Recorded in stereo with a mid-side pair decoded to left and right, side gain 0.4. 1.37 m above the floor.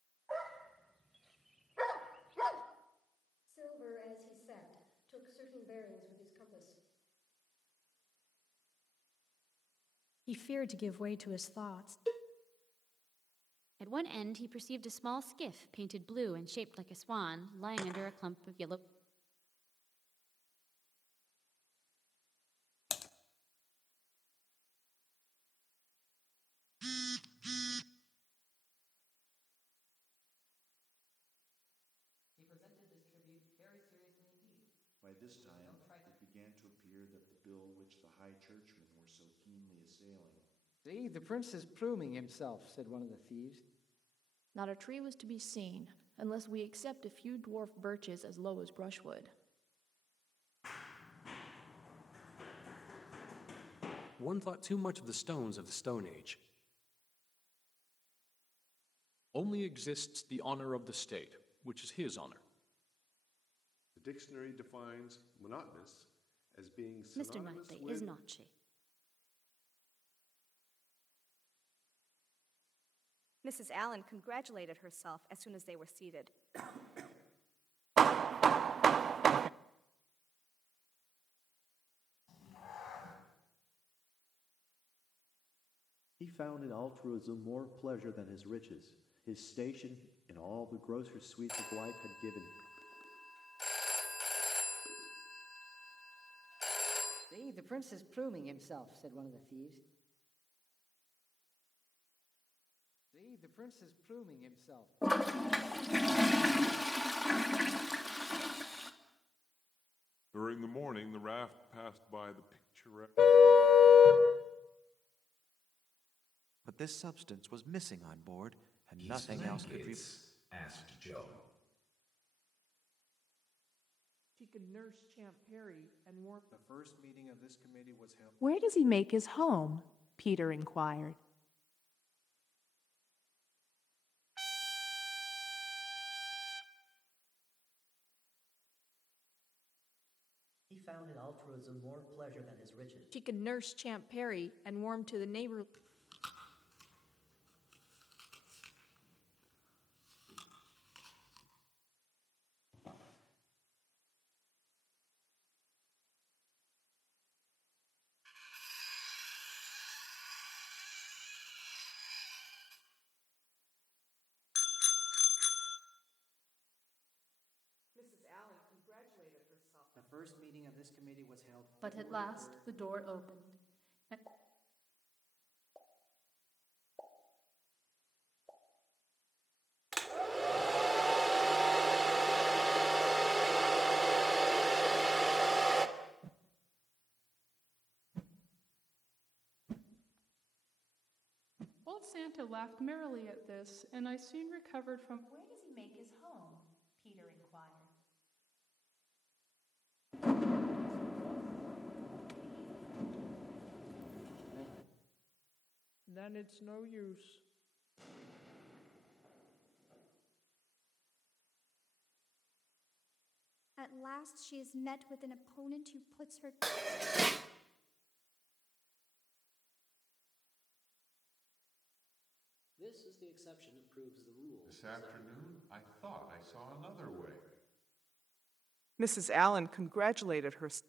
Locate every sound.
0.3 s a dog barking: 25° right, 3.5 m; by 2.6 s 10° left, 2 m
3.5 s a woman speaking: 55° left, 8 m
10.3 s a woman speaking: 45° left, 1.6 m
12.1 s a cowbell: 10° right, 1.5 m
13.8 s a woman speaking: 40° right, 1.1 m
17.8 s chopping: 20° right, 9 m
22.9 s typing on a keyboard: 50° left, 0.9 m
26.8 s a phone buzzing: 35° right, 0.6 m
32.4 s a man speaking: 50° left, 9.5 m
35.0 s a man speaking: 55° right, 3.5 m
40.9 s a man speaking: 50° left, 2 m
44.5 s a woman speaking: 70° right, 1.2 m
50.6 s running footsteps: 35° left, 4.5 m
54.2 s a man speaking: 30° left, 1.6 m
59.3 s a man speaking: 5° left, 1.6 m
64.0 s a man speaking: 50° left, 3 m
67.2 s a woman speaking: 55° right, 0.8 m
73.4 s a woman speaking: 40° right, 0.9 m
76.5 s a cough: 65° right, 3 m
78.0 s hammering: 60° right, 0.6 m
82.3 s a cat meowing: 70° left, 6.5 m
86.2 s a man speaking: 50° left, 1.9 m
91.5 s a phone ringing: 15° left, 6 m
97.3 s a man speaking: 35° right, 3 m
103.1 s a man speaking: 40° left, 2.5 m
105.0 s a toilet flushing: 5° left, 3 m
110.3 s a man speaking: 25° left, 1.6 m
113.2 s a car horn: 60° left, 5 m
116.7 s a man speaking: 65° right, 1.0 m
119.0 s a man speaking: 5° left, 7 m
124.4 s a woman speaking: 50° right, 1.7 m
126.5 s a man speaking: 65° left, 3 m
128.4 s a woman speaking: 40° left, 0.6 m
134.4 s a trumpet: 30° right, 2 m
140.7 s a man speaking: 25° right, 8.5 m
143.1 s a woman speaking: 55° left, 0.8 m
145.7 s chewing: straight ahead, 9 m
152.7 s a drawer: 25° left, 9.5 m
158.2 s cutlery clinking: 25° right, 5.5 m
164.6 s a bicycle bell: 55° left, 2.5 m
167.9 s a woman speaking: 20° right, 5.5 m
169.9 s a man speaking: 60° right, 4.5 m
171.8 s a woman speaking: 40° right, 3 m
174.3 s a pop: 5° right, 3.5 m
179.9 s a hair dryer: 25° right, 3 m
186.2 s a whoosh: 55° right, 1.2 m
191.9 s a woman speaking: 60° right, 2.5 m
195.3 s a woman speaking: 15° left, 9.5 m
200.1 s a door slam: 10° left, 2 m
206.1 s a woman speaking: 50° left, 1.2 m
208.0 s an explosion: straight ahead, 7 m
213.8 s a woman speaking: 35° left, 2.5 m
216.6 s dishes clattering: 20° right, 1.2 m
222.8 s a man speaking: 5° left, 4.5 m
224.7 s a man speaking: 40° right, 8 m
229.0 s a woman speaking: 45° right, 0.7 m